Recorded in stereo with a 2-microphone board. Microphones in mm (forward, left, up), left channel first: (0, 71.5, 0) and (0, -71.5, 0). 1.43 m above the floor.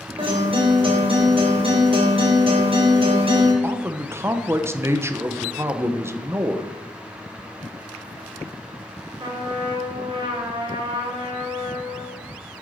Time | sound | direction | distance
0.2 | a guitar | 40° right (ahead or behind) | 3.5 m
3.6 | a man speaking | 20° right (ahead or behind) | 1.0 m
9.2 | a trumpet | 35° right (ahead or behind) | 4.5 m